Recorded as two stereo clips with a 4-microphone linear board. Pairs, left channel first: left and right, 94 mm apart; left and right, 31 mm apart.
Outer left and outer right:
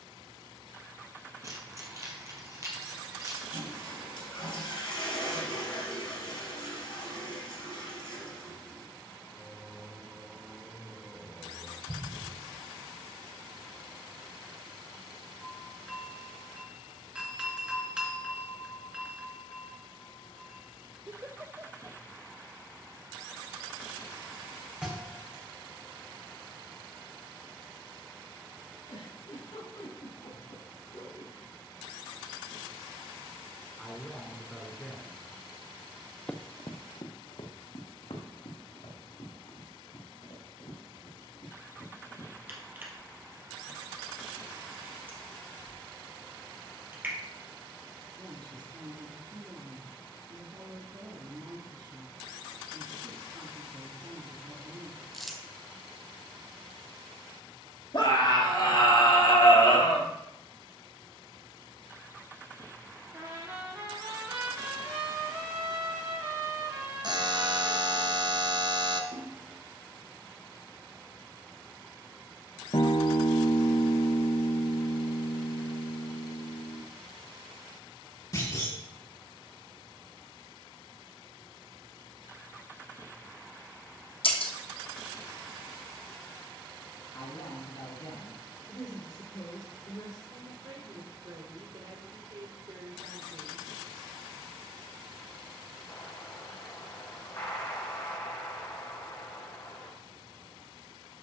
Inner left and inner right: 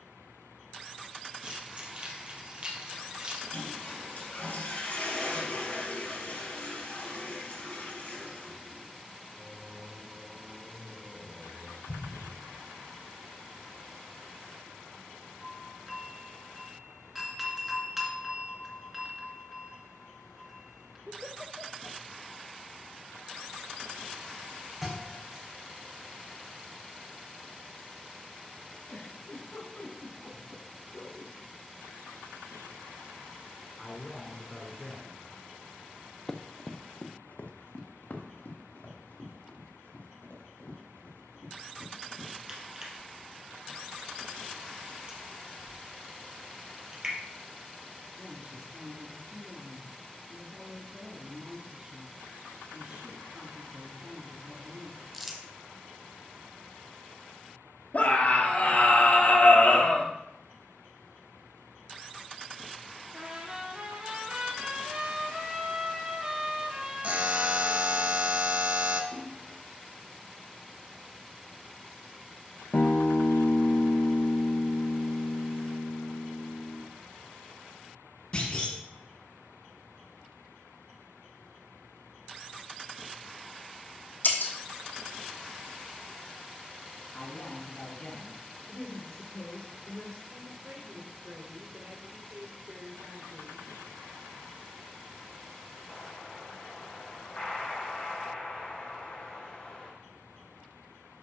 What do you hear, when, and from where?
1.4 s keys jangling: 35° right (ahead or behind), 2 m
3.5 s a toilet flushing: 60° left (ahead or behind), 3.5 m
9.3 s singing: 10° left (ahead or behind), 1.2 m
11.9 s an explosion: 25° left (ahead or behind), 2.5 m
15.4 s a doorbell: 10° right (ahead or behind), 2 m
21.1 s a giggle: 25° right (ahead or behind), 0.7 m
24.8 s a thud: 15° right (ahead or behind), 3 m
28.9 s a giggle: 85° left, 3.5 m
33.8 s a man speaking: centre (ahead or behind), 1.3 m
36.3 s running footsteps: 10° left (ahead or behind), 0.6 m; by 42.3 s 90° left, 6 m
42.5 s crushing: 20° right (ahead or behind), 2.0 m
48.1 s a woman speaking: 45° right (ahead or behind), 1.7 m
55.1 s crumpling: centre (ahead or behind), 1.0 m
57.9 s a scream: 60° left (ahead or behind), 2.5 m
63.1 s a trumpet: 35° right (ahead or behind), 3 m
67.0 s a buzzer: 55° right (ahead or behind), 0.8 m
69.1 s a splash: 70° right (ahead or behind), 1.2 m
72.7 s a guitar: 70° left (ahead or behind), 1.0 m
78.3 s a clunk: 35° left (ahead or behind), 4.5 m
84.2 s breaking glass: 75° left (ahead or behind), 1.2 m
87.1 s a man speaking: 55° left (ahead or behind), 3 m
88.7 s a woman speaking: 50° left (ahead or behind), 2.5 m
90.3 s a woman speaking: 60° right (ahead or behind), 2.5 m
95.9 s an explosion: 35° left (ahead or behind), 1.8 m